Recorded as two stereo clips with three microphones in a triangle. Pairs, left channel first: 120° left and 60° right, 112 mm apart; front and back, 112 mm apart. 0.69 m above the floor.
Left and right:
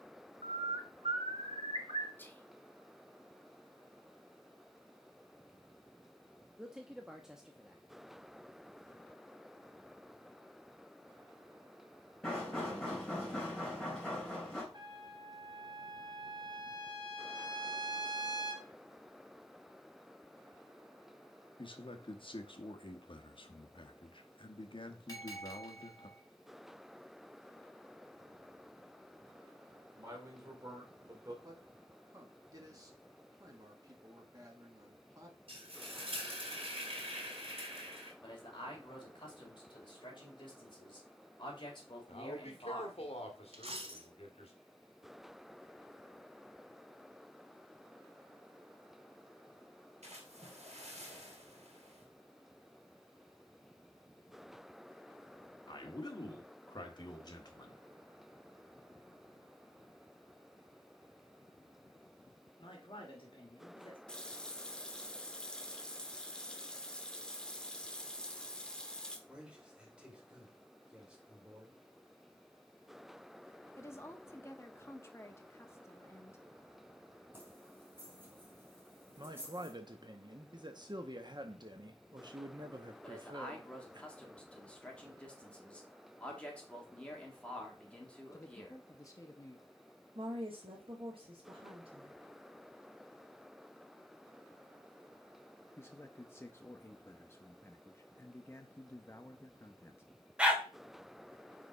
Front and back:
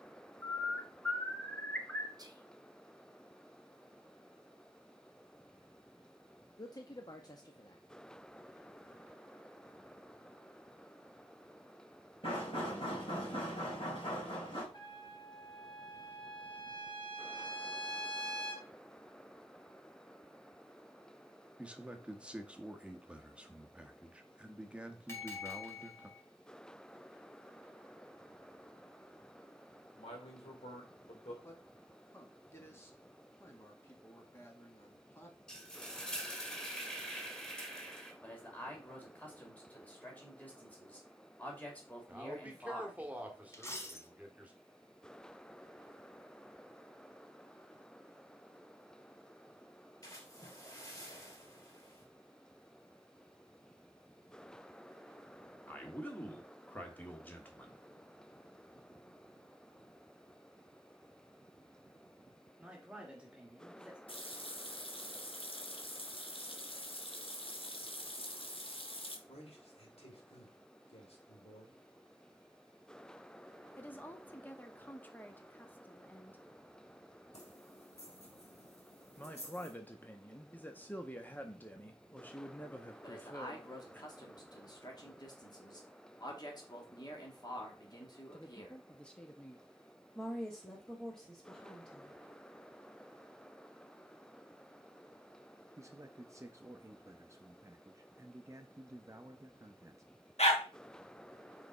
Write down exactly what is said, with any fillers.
We'll take you to Barchester for that. He selected six or eight letters from the package and began to devour their tongue. My wings were burnt. The booklet? Oh, it is. Plenty more people were gathering on the pot. But as the eye grows accustomed to the stretching distances, objects both near and far... Now be careful, officers. You'll get your... I will, cried the old gentleman. My private opinion is that... Gracious, that tastes good. Yes, my boy. It is altogether contrary to custom and... My private opinion is that Sylvia hadn't any, or she would never have preferred... As the eye grows accustomed to the stretching distances, objects both near and far begin to, to appear. The of the state of need. Marius left the horses behind him. He selected six or eight letters from the package and began to devour their contents.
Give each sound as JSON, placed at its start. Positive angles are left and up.
{"t": 0.4, "sound": "a bird", "azimuth_deg": -80, "distance_m": 1.1}
{"t": 2.2, "sound": "whispering", "azimuth_deg": 180, "distance_m": 0.9}
{"t": 6.6, "sound": "a man speaking", "azimuth_deg": 20, "distance_m": 0.6}
{"t": 12.2, "sound": "knocking", "azimuth_deg": 35, "distance_m": 2.5}
{"t": 14.7, "sound": "a trumpet", "azimuth_deg": -30, "distance_m": 1.2}
{"t": 21.6, "sound": "a man speaking", "azimuth_deg": 100, "distance_m": 0.9}
{"t": 25.1, "sound": "a bell", "azimuth_deg": 65, "distance_m": 2.5}
{"t": 29.9, "sound": "a man speaking", "azimuth_deg": 0, "distance_m": 2.5}
{"t": 31.4, "sound": "a man speaking", "azimuth_deg": -50, "distance_m": 1.3}
{"t": 35.5, "sound": "frying", "azimuth_deg": -80, "distance_m": 2.0}
{"t": 38.2, "sound": "a man speaking", "azimuth_deg": 75, "distance_m": 2.5}
{"t": 42.1, "sound": "a man speaking", "azimuth_deg": 105, "distance_m": 1.4}
{"t": 43.5, "sound": "a dropped coin", "azimuth_deg": -60, "distance_m": 0.9}
{"t": 50.0, "sound": "a splash", "azimuth_deg": -55, "distance_m": 2.5}
{"t": 55.7, "sound": "a man speaking", "azimuth_deg": 75, "distance_m": 1.2}
{"t": 62.6, "sound": "a man speaking", "azimuth_deg": 100, "distance_m": 1.4}
{"t": 64.1, "sound": "a running tap", "azimuth_deg": 35, "distance_m": 0.9}
{"t": 69.3, "sound": "a man speaking", "azimuth_deg": 20, "distance_m": 2.5}
{"t": 73.8, "sound": "a woman speaking", "azimuth_deg": 65, "distance_m": 0.8}
{"t": 77.3, "sound": "keys jangling", "azimuth_deg": 10, "distance_m": 2.0}
{"t": 79.2, "sound": "a man speaking", "azimuth_deg": -65, "distance_m": 0.6}
{"t": 83.0, "sound": "a man speaking", "azimuth_deg": 40, "distance_m": 1.8}
{"t": 88.3, "sound": "a man speaking", "azimuth_deg": 75, "distance_m": 0.6}
{"t": 90.2, "sound": "a woman speaking", "azimuth_deg": -80, "distance_m": 1.5}
{"t": 95.8, "sound": "a man speaking", "azimuth_deg": 160, "distance_m": 0.5}
{"t": 100.4, "sound": "a dog barking", "azimuth_deg": 20, "distance_m": 1.0}